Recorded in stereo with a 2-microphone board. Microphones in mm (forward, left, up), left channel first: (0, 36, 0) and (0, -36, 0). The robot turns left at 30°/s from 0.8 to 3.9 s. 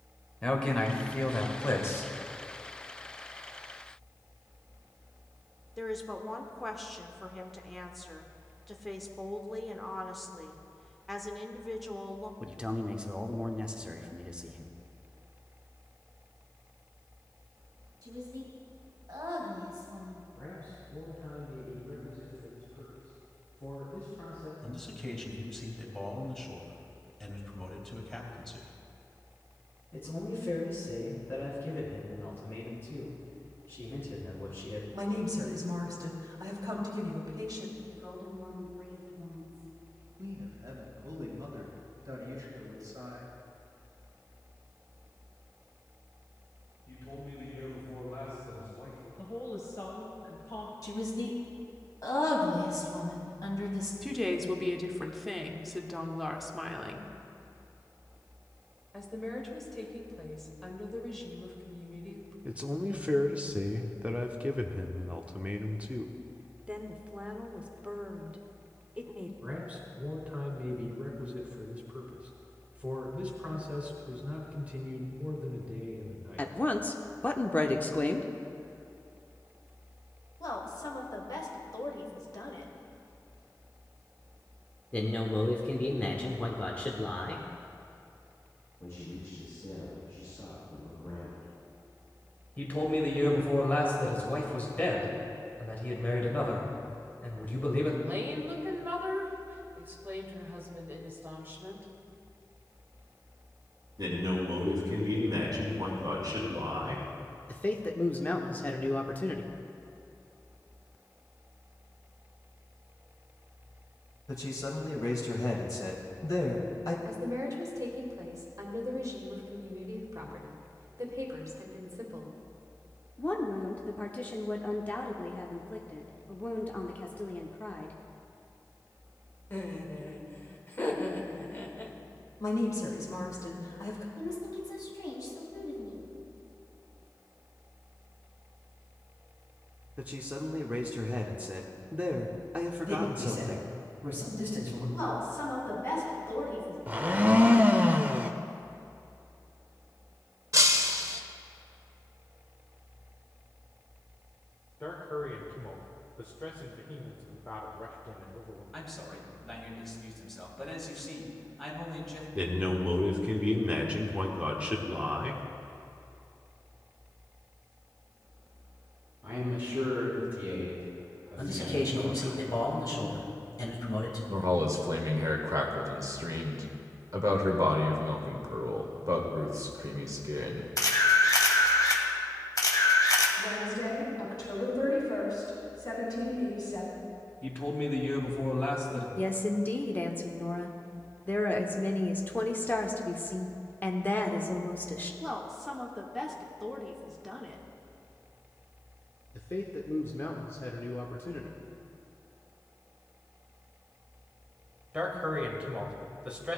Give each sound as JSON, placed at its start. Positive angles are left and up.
{"t": 0.4, "sound": "a man speaking", "azimuth_deg": 165, "distance_m": 1.5}
{"t": 5.8, "sound": "a woman speaking", "side_deg": 0, "distance_m": 0.9}
{"t": 12.4, "sound": "a man speaking", "side_deg": -15, "distance_m": 0.9}
{"t": 18.0, "sound": "a woman speaking", "side_deg": -65, "distance_m": 2.0}
{"t": 20.4, "sound": "a man speaking", "side_deg": 30, "distance_m": 3.0}
{"t": 24.6, "sound": "a man speaking", "side_deg": 5, "distance_m": 2.5}
{"t": 29.9, "sound": "a man speaking", "side_deg": 35, "distance_m": 4.5}
{"t": 34.9, "sound": "a woman speaking", "side_deg": -65, "distance_m": 2.5}
{"t": 37.9, "sound": "a woman speaking", "side_deg": -10, "distance_m": 2.5}
{"t": 40.2, "sound": "a man speaking", "side_deg": -55, "distance_m": 2.5}
{"t": 46.9, "sound": "a man speaking", "side_deg": 40, "distance_m": 2.5}
{"t": 49.2, "sound": "a woman speaking", "side_deg": 50, "distance_m": 2.5}
{"t": 50.8, "sound": "a woman speaking", "side_deg": 60, "distance_m": 3.0}
{"t": 54.0, "sound": "a woman speaking", "side_deg": 0, "distance_m": 0.8}
{"t": 58.9, "sound": "a woman speaking", "side_deg": 5, "distance_m": 1.8}
{"t": 62.5, "sound": "a man speaking", "side_deg": -20, "distance_m": 0.7}
{"t": 66.7, "sound": "a woman speaking", "side_deg": -20, "distance_m": 1.0}
{"t": 69.4, "sound": "a man speaking", "side_deg": -20, "distance_m": 2.0}
{"t": 76.4, "sound": "a woman speaking", "side_deg": 25, "distance_m": 0.7}
{"t": 80.4, "sound": "a woman speaking", "side_deg": 60, "distance_m": 1.6}
{"t": 84.9, "sound": "a man speaking", "side_deg": 20, "distance_m": 0.9}
{"t": 88.8, "sound": "a man speaking", "side_deg": 40, "distance_m": 4.0}
{"t": 92.6, "sound": "a man speaking", "side_deg": 25, "distance_m": 1.7}
{"t": 98.0, "sound": "a woman speaking", "side_deg": -30, "distance_m": 1.8}
{"t": 104.0, "sound": "a man speaking", "side_deg": -60, "distance_m": 3.0}
{"t": 107.5, "sound": "a man speaking", "side_deg": 25, "distance_m": 0.7}
{"t": 114.3, "sound": "a man speaking", "side_deg": 60, "distance_m": 2.0}
{"t": 117.0, "sound": "a woman speaking", "side_deg": -50, "distance_m": 1.9}
{"t": 123.2, "sound": "a woman speaking", "side_deg": 20, "distance_m": 0.8}
{"t": 129.5, "sound": "laughter", "side_deg": 30, "distance_m": 1.6}
{"t": 132.4, "sound": "a woman speaking", "side_deg": 55, "distance_m": 2.5}
{"t": 134.2, "sound": "a woman speaking", "side_deg": 65, "distance_m": 3.5}
{"t": 140.0, "sound": "a man speaking", "side_deg": -20, "distance_m": 0.7}
{"t": 142.9, "sound": "a man speaking", "side_deg": -30, "distance_m": 3.5}
{"t": 144.9, "sound": "a woman speaking", "side_deg": 40, "distance_m": 4.5}
{"t": 146.9, "sound": "a blender", "side_deg": -25, "distance_m": 0.6}
{"t": 150.5, "sound": "breaking glass", "side_deg": -50, "distance_m": 0.8}
{"t": 154.8, "sound": "a man speaking", "side_deg": 30, "distance_m": 1.1}
{"t": 158.7, "sound": "a man speaking", "side_deg": 5, "distance_m": 3.0}
{"t": 162.3, "sound": "a man speaking", "side_deg": -20, "distance_m": 1.1}
{"t": 169.2, "sound": "a man speaking", "side_deg": -25, "distance_m": 4.5}
{"t": 171.4, "sound": "a man speaking", "side_deg": 65, "distance_m": 2.5}
{"t": 174.3, "sound": "a man speaking", "side_deg": -50, "distance_m": 1.4}
{"t": 180.8, "sound": "a camera shutter", "side_deg": 55, "distance_m": 1.3}
{"t": 183.4, "sound": "a woman speaking", "side_deg": 70, "distance_m": 3.5}
{"t": 187.4, "sound": "a man speaking", "side_deg": 35, "distance_m": 2.5}
{"t": 189.2, "sound": "a woman speaking", "side_deg": 25, "distance_m": 0.9}
{"t": 195.2, "sound": "a woman speaking", "side_deg": -5, "distance_m": 0.8}
{"t": 199.3, "sound": "a man speaking", "side_deg": 35, "distance_m": 0.8}
{"t": 204.9, "sound": "a man speaking", "side_deg": -15, "distance_m": 1.7}